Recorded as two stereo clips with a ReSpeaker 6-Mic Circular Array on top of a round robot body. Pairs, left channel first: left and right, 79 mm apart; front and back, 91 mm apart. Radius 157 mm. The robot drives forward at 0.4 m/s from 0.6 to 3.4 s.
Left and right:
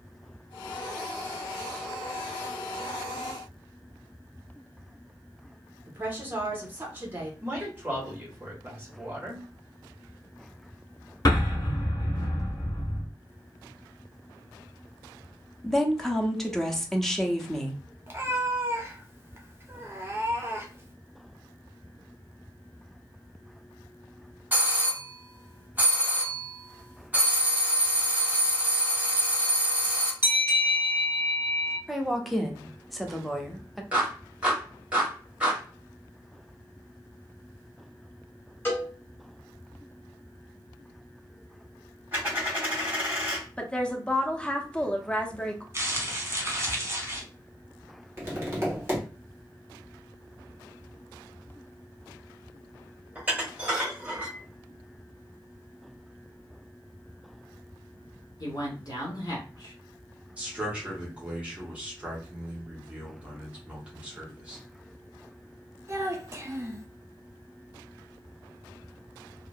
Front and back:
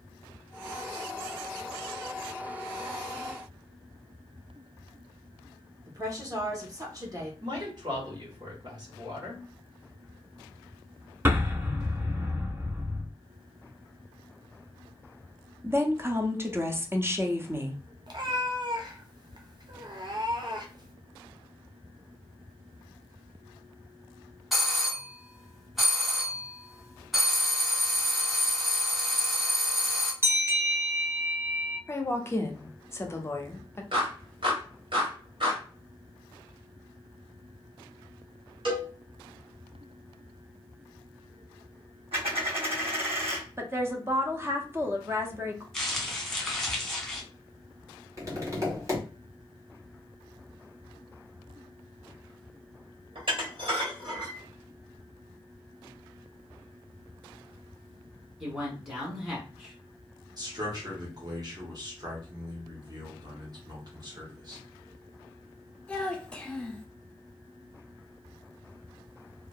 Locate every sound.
5.9 s a woman speaking: 150° right, 1.5 m
7.4 s a man speaking: 150° right, 1.8 m
11.2 s an explosion: 120° left, 1.5 m
15.6 s a woman speaking: 170° left, 0.8 m
18.1 s a cat meowing: 150° right, 0.8 m
24.5 s a doorbell: 90° right, 1.3 m
30.2 s a bell: 135° right, 1.7 m
31.9 s a woman speaking: straight ahead, 0.9 m
33.9 s a clap: 165° right, 1.7 m
38.6 s a cowbell: 155° left, 1.4 m
42.1 s a dropped coin: 160° right, 2 m
43.6 s a woman speaking: 150° left, 0.8 m
45.7 s crumpling: 85° right, 1.3 m
48.2 s tapping: 140° right, 1.6 m
53.1 s dishes clattering: 160° right, 2 m
58.4 s a man speaking: 105° left, 1.3 m
60.4 s a man speaking: 160° right, 1.3 m
65.9 s a child speaking: 70° right, 0.9 m